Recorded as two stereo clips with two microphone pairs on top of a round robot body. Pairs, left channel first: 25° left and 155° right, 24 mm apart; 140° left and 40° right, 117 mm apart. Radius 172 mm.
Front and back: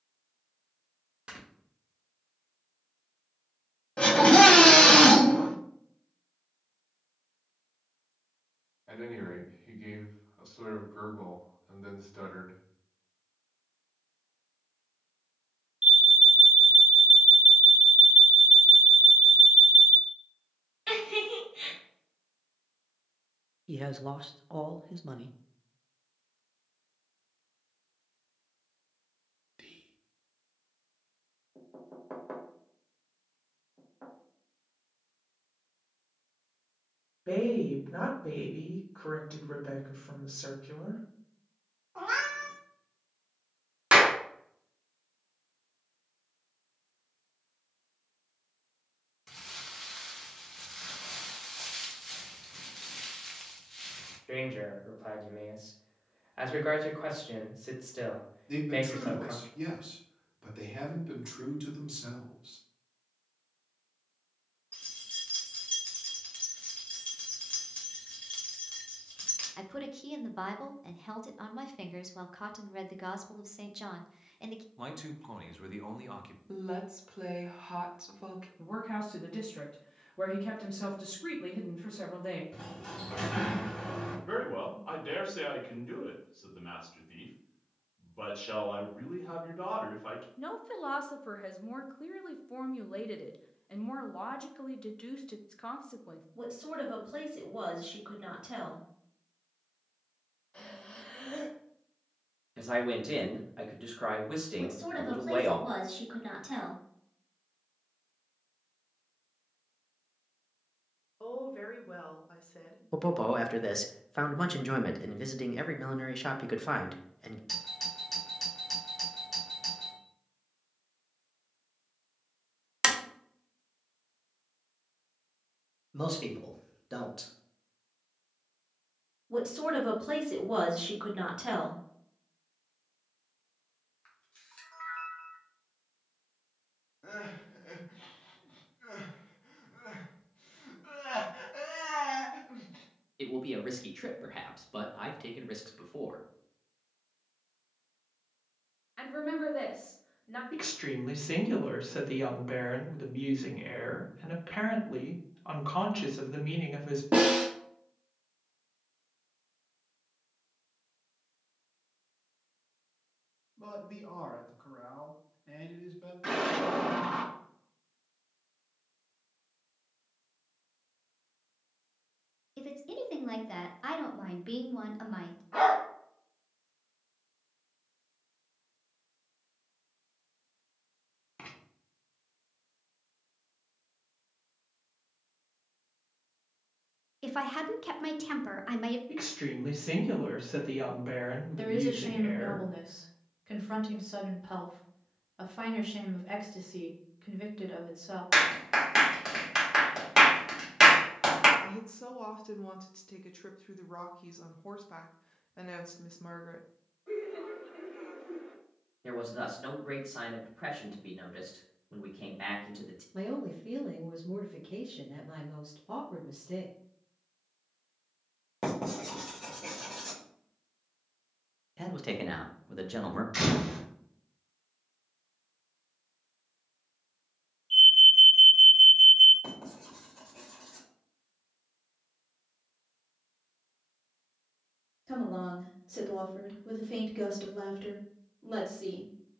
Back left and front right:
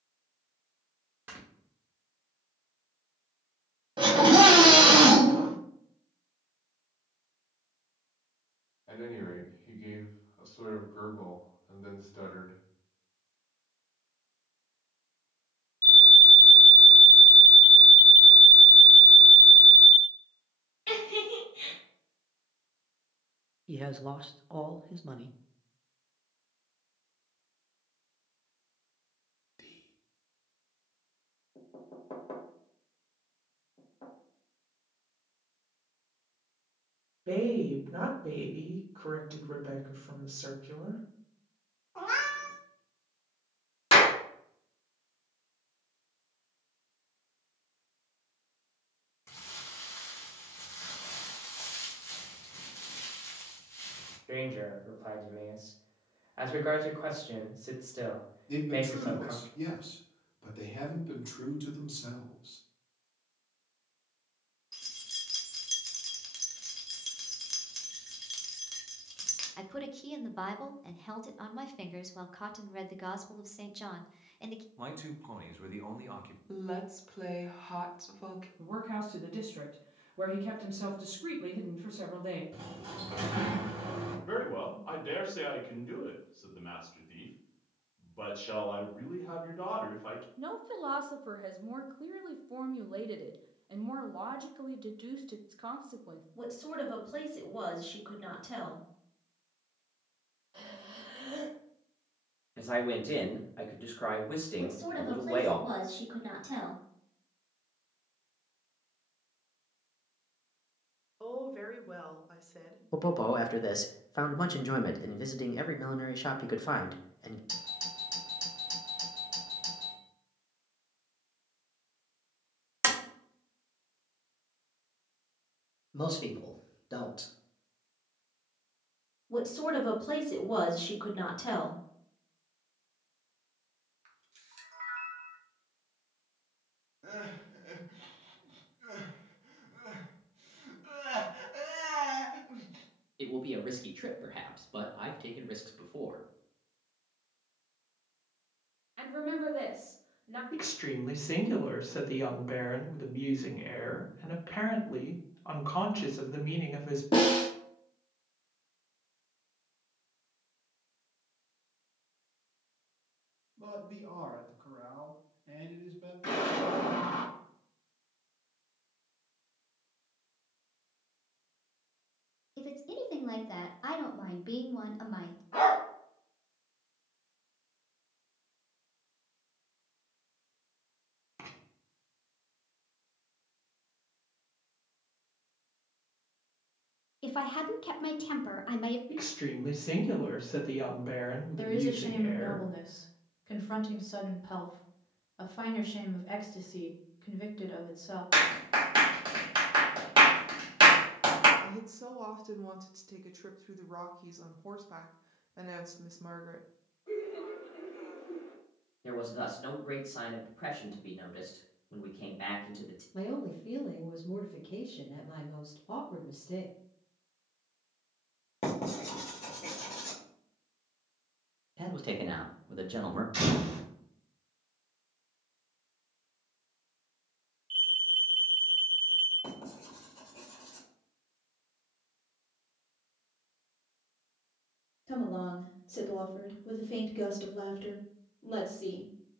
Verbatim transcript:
At any rate, he gave a sort of gurgle, and then stuttered. He has lost all his money. D. Babe, not baby, corrected Rebecca from the circular. Stranger, replied Eumaeus. As regards your question, sit still. They've been Make true yourself to us, comfortable. yes, but they haven't been true to themselves. I put a key in the Bible and held it on my fingers while Cotton read the Gospel of Saint John. And the My two ponies were the only occupants. Let's play hot volcano. The workhouse to the district, where he kept himself discreetly hidden for several days. Very well, I dare say I can do it, said the master thief. But shall I really have your daughter if I can? No philosopher has more clearly formulated it and more logically deduced its consequence. What sort of a place it was, she could not tell. As I went in, I could descry Wisting what sort of a little place way off. It was, she could not tell. Oh, very well, I said. Popopo, after this, found much enjoyment in visiting every millinery shop he could find, and most people don't. What sort of a place it was, she could not tell. It will be a risky trip, perhaps, but I've taken risks before. And remember this. Not Extremely singular, said the young baron with a musing air, and apparently unconscious of the meaning of his But we are at the corral, and it is better. If it's anything like that, I don't mind being one a mite. If I hadn't kept my temper, I might have... Extremely singular, said the young baron with there a musing air. There is a shame air. of nobleness, confronting sudden pelf, a finer shame of ecstasy, convicted of itself. I had so often wanted to take a trip through the Rockies on horseback, announced Miss Margaret. There was thus no great sign of depression to be noticed when we came back into the... T my only feeling was mortification at my most awkward mistake. Ted was taken out with a gentleman. Come along, said Lawford, with a faint gust of laughter. Let's see.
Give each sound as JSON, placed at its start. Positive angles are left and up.
{"t": 1.3, "sound": "snoring", "azimuth_deg": -115, "distance_m": 0.9}
{"t": 4.0, "sound": "a scream", "azimuth_deg": -10, "distance_m": 1.4}
{"t": 8.9, "sound": "a man speaking", "azimuth_deg": 120, "distance_m": 1.8}
{"t": 15.8, "sound": "an alarm", "azimuth_deg": -170, "distance_m": 1.5}
{"t": 20.9, "sound": "a giggle", "azimuth_deg": 130, "distance_m": 1.9}
{"t": 23.7, "sound": "a man speaking", "azimuth_deg": -110, "distance_m": 0.5}
{"t": 29.6, "sound": "whispering", "azimuth_deg": -170, "distance_m": 0.6}
{"t": 31.6, "sound": "knocking", "azimuth_deg": 155, "distance_m": 1.1}
{"t": 37.3, "sound": "a woman speaking", "azimuth_deg": -15, "distance_m": 1.3}
{"t": 42.0, "sound": "a cat meowing", "azimuth_deg": -155, "distance_m": 1.0}
{"t": 43.9, "sound": "a clap", "azimuth_deg": 175, "distance_m": 1.0}
{"t": 49.3, "sound": "crumpling", "azimuth_deg": 105, "distance_m": 1.0}
{"t": 54.3, "sound": "a man speaking", "azimuth_deg": -80, "distance_m": 1.6}
{"t": 58.5, "sound": "a man speaking", "azimuth_deg": 155, "distance_m": 1.5}
{"t": 64.7, "sound": "keys jangling", "azimuth_deg": 50, "distance_m": 0.8}
{"t": 69.6, "sound": "a woman speaking", "azimuth_deg": -120, "distance_m": 0.6}
{"t": 74.8, "sound": "a man speaking", "azimuth_deg": -95, "distance_m": 0.7}
{"t": 76.5, "sound": "a woman speaking", "azimuth_deg": -120, "distance_m": 0.8}
{"t": 78.6, "sound": "a woman speaking", "azimuth_deg": -35, "distance_m": 0.9}
{"t": 82.5, "sound": "a sliding door", "azimuth_deg": -35, "distance_m": 1.8}
{"t": 84.3, "sound": "a man speaking", "azimuth_deg": 90, "distance_m": 1.1}
{"t": 90.4, "sound": "a woman speaking", "azimuth_deg": -25, "distance_m": 0.6}
{"t": 96.3, "sound": "a woman speaking", "azimuth_deg": -125, "distance_m": 1.4}
{"t": 100.5, "sound": "breathing", "azimuth_deg": -5, "distance_m": 1.2}
{"t": 102.6, "sound": "a man speaking", "azimuth_deg": -165, "distance_m": 0.9}
{"t": 104.6, "sound": "a woman speaking", "azimuth_deg": -85, "distance_m": 1.8}
{"t": 111.2, "sound": "a woman speaking", "azimuth_deg": 50, "distance_m": 0.8}
{"t": 112.9, "sound": "a man speaking", "azimuth_deg": 100, "distance_m": 0.6}
{"t": 117.5, "sound": "a doorbell", "azimuth_deg": -60, "distance_m": 1.8}
{"t": 122.8, "sound": "tapping", "azimuth_deg": -100, "distance_m": 0.6}
{"t": 125.9, "sound": "a man speaking", "azimuth_deg": 110, "distance_m": 0.8}
{"t": 129.3, "sound": "a woman speaking", "azimuth_deg": 180, "distance_m": 1.2}
{"t": 134.1, "sound": "a camera shutter", "azimuth_deg": -15, "distance_m": 0.7}
{"t": 137.0, "sound": "crying", "azimuth_deg": -10, "distance_m": 0.5}
{"t": 143.2, "sound": "a man speaking", "azimuth_deg": -60, "distance_m": 1.0}
{"t": 149.0, "sound": "a woman speaking", "azimuth_deg": -35, "distance_m": 1.2}
{"t": 150.5, "sound": "a woman speaking", "azimuth_deg": 100, "distance_m": 1.1}
{"t": 157.1, "sound": "a snare drum", "azimuth_deg": -175, "distance_m": 0.7}
{"t": 163.6, "sound": "a man speaking", "azimuth_deg": -50, "distance_m": 1.2}
{"t": 166.2, "sound": "an explosion", "azimuth_deg": 135, "distance_m": 1.9}
{"t": 172.6, "sound": "a woman speaking", "azimuth_deg": 90, "distance_m": 0.8}
{"t": 175.5, "sound": "a dog barking", "azimuth_deg": 100, "distance_m": 1.4}
{"t": 181.4, "sound": "writing", "azimuth_deg": 20, "distance_m": 0.8}
{"t": 187.2, "sound": "a woman speaking", "azimuth_deg": 120, "distance_m": 0.6}
{"t": 189.1, "sound": "a woman speaking", "azimuth_deg": 160, "distance_m": 1.1}
{"t": 191.6, "sound": "a woman speaking", "azimuth_deg": 175, "distance_m": 1.3}
{"t": 198.3, "sound": "a clap", "azimuth_deg": -85, "distance_m": 1.3}
{"t": 201.6, "sound": "a woman speaking", "azimuth_deg": -15, "distance_m": 0.5}
{"t": 207.1, "sound": "laughter", "azimuth_deg": 100, "distance_m": 1.4}
{"t": 209.0, "sound": "a man speaking", "azimuth_deg": 140, "distance_m": 1.8}
{"t": 213.1, "sound": "a woman speaking", "azimuth_deg": 145, "distance_m": 1.0}
{"t": 218.6, "sound": "writing", "azimuth_deg": 115, "distance_m": 0.9}
{"t": 221.8, "sound": "a man speaking", "azimuth_deg": -75, "distance_m": 0.8}
{"t": 223.3, "sound": "a camera shutter", "azimuth_deg": -75, "distance_m": 1.6}
{"t": 227.7, "sound": "an alarm", "azimuth_deg": 125, "distance_m": 1.8}
{"t": 229.4, "sound": "writing", "azimuth_deg": 105, "distance_m": 1.7}
{"t": 235.1, "sound": "a woman speaking", "azimuth_deg": 140, "distance_m": 1.7}